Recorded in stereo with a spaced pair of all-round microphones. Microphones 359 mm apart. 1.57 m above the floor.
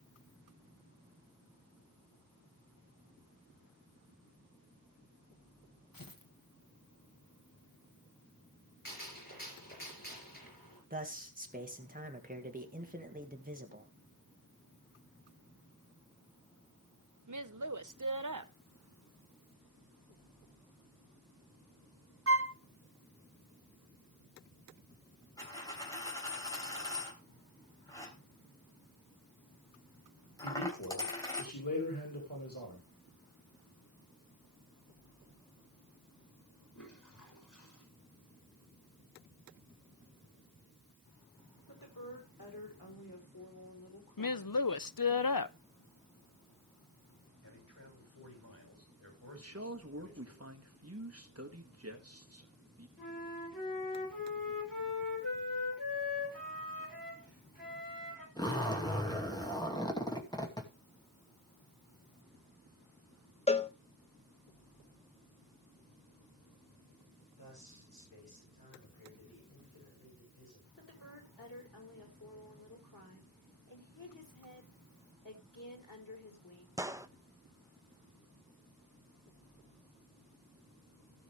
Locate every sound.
5.9 s tearing paper: 70° left (ahead or behind), 1.7 m
8.8 s a gunshot: 65° left (ahead or behind), 4.5 m
10.9 s a man speaking: 25° right (ahead or behind), 2 m
17.3 s a woman speaking: 55° right (ahead or behind), 0.9 m
22.3 s a flute: 40° right (ahead or behind), 0.7 m
25.4 s a dropped coin: 10° left (ahead or behind), 3 m
30.4 s a man speaking: 65° left (ahead or behind), 3.5 m
36.8 s a toilet flushing: 55° left (ahead or behind), 6 m
41.7 s a woman speaking: 70° left (ahead or behind), 5 m
44.2 s a woman speaking: 65° left (ahead or behind), 0.7 m
47.4 s a man speaking: 65° left (ahead or behind), 6 m
49.3 s a man speaking: 40° right (ahead or behind), 1.7 m
53.0 s a flute: 70° left (ahead or behind), 6.5 m
58.4 s a zipper: 10° left (ahead or behind), 2.5 m
63.5 s a cowbell: 15° left (ahead or behind), 0.7 m
67.4 s a man speaking: 90° left, 9 m
70.8 s a woman speaking: 65° left (ahead or behind), 4 m
76.8 s a gunshot: 10° right (ahead or behind), 0.7 m